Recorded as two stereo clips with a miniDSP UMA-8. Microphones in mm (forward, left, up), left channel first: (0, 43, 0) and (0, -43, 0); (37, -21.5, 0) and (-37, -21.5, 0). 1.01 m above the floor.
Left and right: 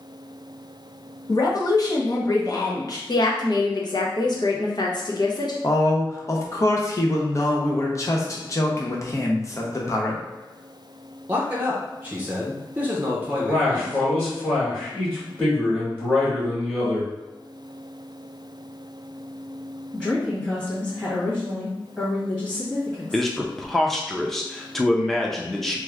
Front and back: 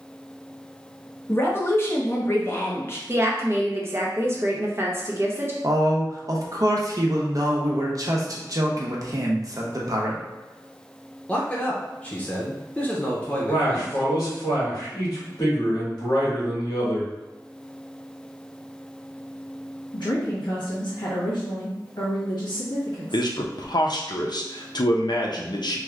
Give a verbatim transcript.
Revolution meant revenge. The act made it exactly as great an offense to give such... Oh, of course he will know we were just joking with him, said the parrot. Lock it up, she said. This is no toy. Flash follows flash, each bigger and brighter than the other. Drinking customs had originally a religious significance. It is preposterous to imagine that she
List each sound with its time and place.
1.3 s a woman speaking: 50° left, 0.8 m
3.1 s a woman speaking: 125° left, 0.7 m
5.6 s a man speaking: 145° left, 0.8 m
11.3 s a man speaking: 50° right, 0.7 m
13.5 s a man speaking: 20° left, 1.8 m
19.9 s a woman speaking: 10° left, 1.4 m
23.1 s a man speaking: 5° left, 0.6 m